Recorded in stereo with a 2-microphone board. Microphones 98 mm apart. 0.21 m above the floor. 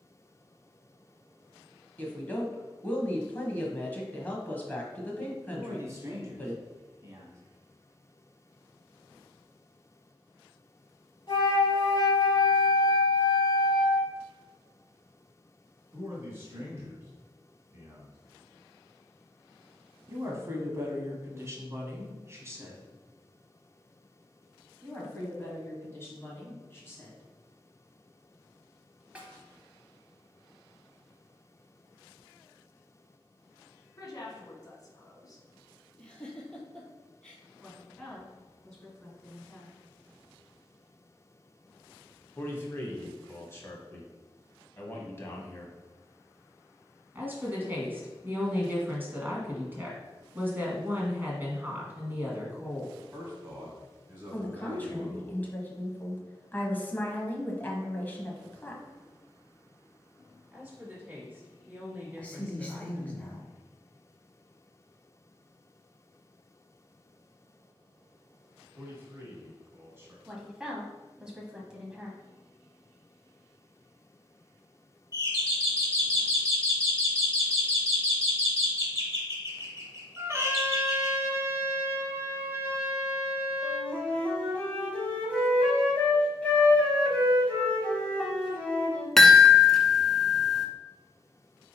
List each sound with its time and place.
2.0 s a woman speaking: 20° left (ahead or behind), 1.0 m
5.5 s a man speaking: 30° right (ahead or behind), 1.4 m
11.3 s a flute: 45° left (ahead or behind), 2.0 m
15.9 s a man speaking: 25° right (ahead or behind), 1.9 m
20.1 s a woman speaking: 30° right (ahead or behind), 1.1 m
24.8 s a woman speaking: 25° left (ahead or behind), 1.7 m
29.1 s a snare drum: 10° right (ahead or behind), 1.0 m
34.0 s a woman speaking: 35° left (ahead or behind), 1.8 m
36.0 s a giggle: 10° left (ahead or behind), 1.0 m
37.6 s a woman speaking: 10° left (ahead or behind), 2.0 m
42.4 s a man speaking: 25° left (ahead or behind), 1.1 m
47.1 s a woman speaking: 20° right (ahead or behind), 1.6 m
53.0 s a man speaking: 20° right (ahead or behind), 1.7 m
54.3 s a woman speaking: 20° left (ahead or behind), 1.0 m
60.5 s a woman speaking: 15° right (ahead or behind), 1.3 m
62.2 s a man speaking: 15° left (ahead or behind), 1.3 m
68.8 s a man speaking: 25° right (ahead or behind), 1.6 m
70.3 s a woman speaking: 10° right (ahead or behind), 1.0 m
75.1 s a doorbell: 30° right (ahead or behind), 1.8 m
80.2 s a trumpet: 25° right (ahead or behind), 0.7 m
83.6 s a flute: 15° left (ahead or behind), 1.0 m
89.2 s a chime: 5° left (ahead or behind), 0.5 m